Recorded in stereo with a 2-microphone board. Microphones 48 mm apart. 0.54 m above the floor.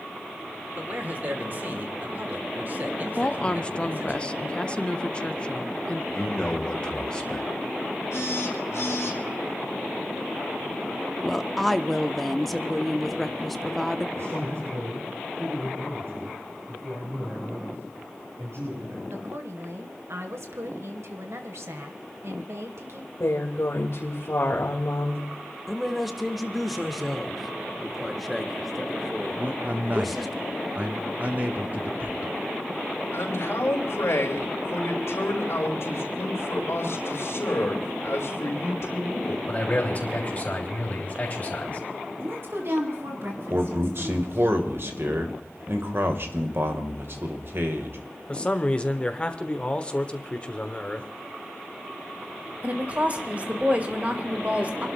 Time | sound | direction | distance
0.8 | a man speaking | 40° right (ahead or behind) | 1.6 m
3.2 | a woman speaking | 25° left (ahead or behind) | 0.6 m
6.1 | a man speaking | 20° left (ahead or behind) | 1.9 m
8.1 | a phone buzzing | 80° left | 3.5 m
11.2 | a woman speaking | 5° left (ahead or behind) | 0.6 m
14.2 | a man speaking | 80° right | 7.5 m
19.1 | a woman speaking | 70° right (ahead or behind) | 1.9 m
23.2 | a woman speaking | 65° left (ahead or behind) | 2.5 m
25.7 | a man speaking | centre (ahead or behind) | 1.5 m
29.4 | a man speaking | 35° right (ahead or behind) | 0.8 m
33.1 | a man speaking | 60° left (ahead or behind) | 5 m
39.5 | a man speaking | 35° left (ahead or behind) | 3.5 m
42.2 | a woman speaking | 60° right (ahead or behind) | 3.5 m
43.5 | a man speaking | 55° right (ahead or behind) | 2 m
48.3 | a man speaking | 25° left (ahead or behind) | 1.3 m
52.6 | a woman speaking | 30° right (ahead or behind) | 2 m